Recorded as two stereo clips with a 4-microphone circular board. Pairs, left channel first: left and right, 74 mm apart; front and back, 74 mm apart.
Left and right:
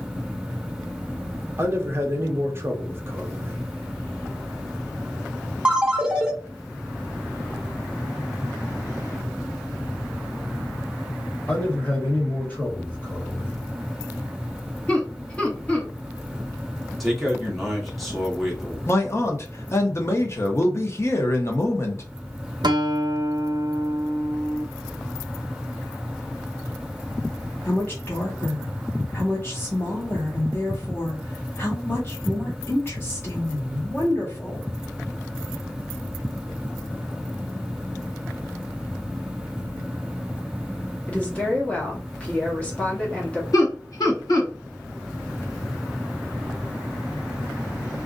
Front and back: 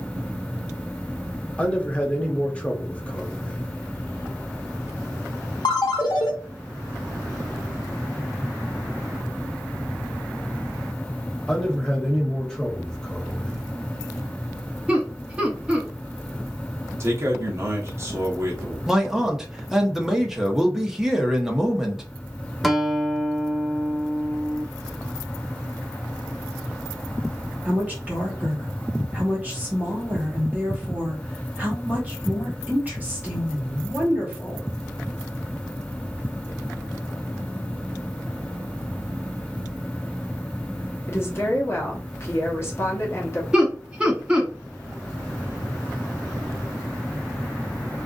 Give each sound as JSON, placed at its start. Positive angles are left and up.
{"t": 1.6, "sound": "a man speaking", "azimuth_deg": -60, "distance_m": 0.7}
{"t": 5.7, "sound": "a ringtone", "azimuth_deg": -10, "distance_m": 0.9}
{"t": 11.5, "sound": "a man speaking", "azimuth_deg": 70, "distance_m": 1.1}
{"t": 14.9, "sound": "laughter", "azimuth_deg": 130, "distance_m": 0.9}
{"t": 17.0, "sound": "a man speaking", "azimuth_deg": 180, "distance_m": 0.7}
{"t": 18.9, "sound": "a man speaking", "azimuth_deg": 95, "distance_m": 0.7}
{"t": 22.6, "sound": "a guitar", "azimuth_deg": -90, "distance_m": 0.5}
{"t": 27.6, "sound": "a woman speaking", "azimuth_deg": 125, "distance_m": 1.3}
{"t": 41.1, "sound": "a woman speaking", "azimuth_deg": 30, "distance_m": 1.2}
{"t": 43.5, "sound": "laughter", "azimuth_deg": 100, "distance_m": 1.8}